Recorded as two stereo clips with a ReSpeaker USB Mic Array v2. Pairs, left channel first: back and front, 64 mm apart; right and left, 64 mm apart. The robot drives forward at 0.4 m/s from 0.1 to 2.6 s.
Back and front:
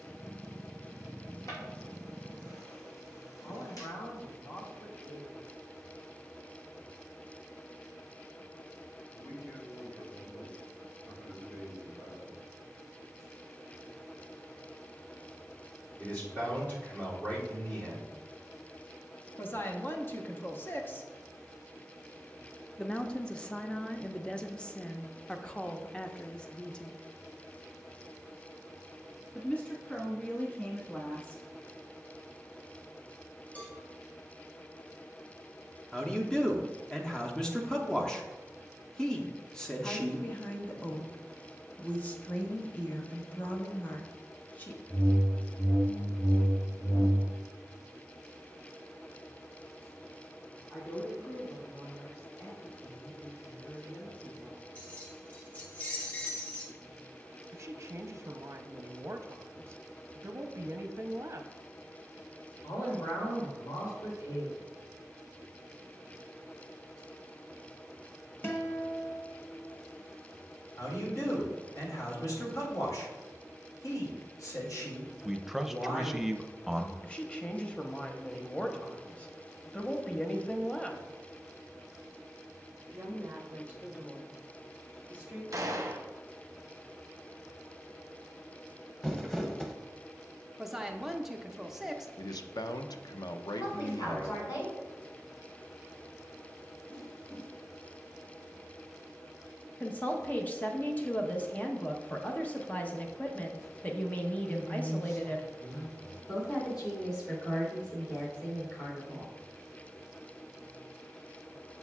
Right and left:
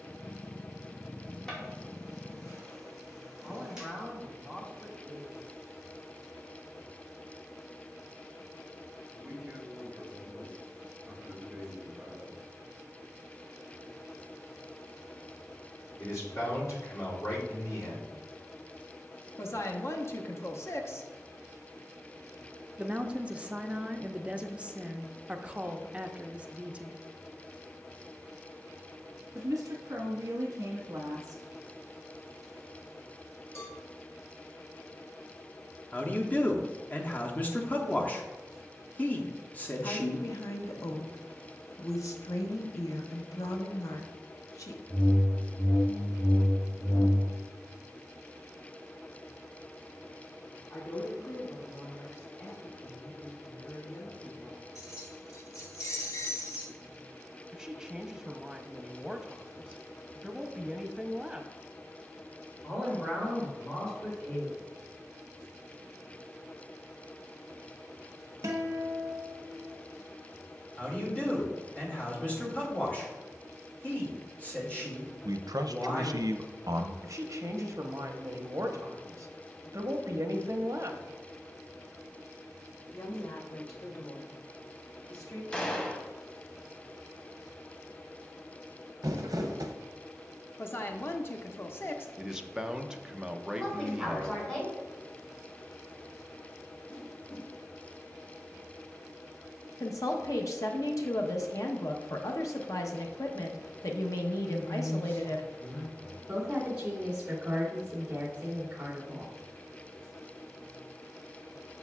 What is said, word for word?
Going round off the table. We get a little bit more after today's battle. It is bound to come out right in the end. Procyon one to Control six. The mountains of Sinai and the desert of Sin are called after this deity. But Mister Crow really came at last. How do you do? And how's Mister Pugwash? He said she... Hiding behind the oak, with straining ear and throbbing heart, she... I go to clear the waters If she changes her mind many more times, there won't be anything left. All in brown and lost with Caleb. How do you do? And how's Mister Pugwash? He said she... We trust Why? to receive honor. If she changes her mind many more times, there won't be anything left. Young lad went to the door. The street... Procyon one to Control six. It is bound to come out right in the end. Aren't they? Consult page seventy-two of this handbook for other supplies and equipment that you may need in isolated. Both have a genius for gardens and dancing and carnival.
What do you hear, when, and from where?
1.5 s footsteps: 165° right, 3 m; by 3.9 s 170° left, 3.5 m
3.4 s a man speaking: 165° right, 1.6 m
9.1 s a man speaking: 170° left, 1.9 m
16.0 s a man speaking: 120° right, 2.5 m
19.4 s a woman speaking: 125° right, 0.8 m
22.8 s a woman speaking: 130° left, 0.5 m
29.4 s a woman speaking: 110° left, 1.3 m
33.5 s a cowbell: 120° right, 1.7 m
35.9 s a man speaking: 115° right, 0.7 m
39.8 s a woman speaking: 115° right, 1.0 m
44.9 s a whoosh: 140° right, 2.5 m
50.7 s a woman speaking: 135° right, 1.5 m
54.8 s keys jangling: 115° right, 1.7 m
57.5 s a woman speaking: 10° left, 0.6 m
62.6 s a man speaking: 170° right, 3 m
68.4 s a guitar: 125° left, 1.0 m
70.8 s a man speaking: 150° right, 2 m
75.2 s a man speaking: 85° left, 0.5 m
77.0 s a woman speaking: 110° left, 0.9 m
82.9 s a woman speaking: 65° right, 1.5 m
85.5 s a gunshot: 25° right, 0.8 m
89.0 s crumpling: 95° left, 0.7 m
90.6 s a woman speaking: 80° right, 0.7 m
92.2 s a man speaking: 170° left, 0.6 m
93.5 s a woman speaking: 170° right, 3 m
96.9 s a whoosh: 120° right, 2.0 m
99.8 s a woman speaking: 115° right, 0.9 m
104.4 s a man speaking: 145° right, 3 m
106.3 s a woman speaking: 165° left, 3 m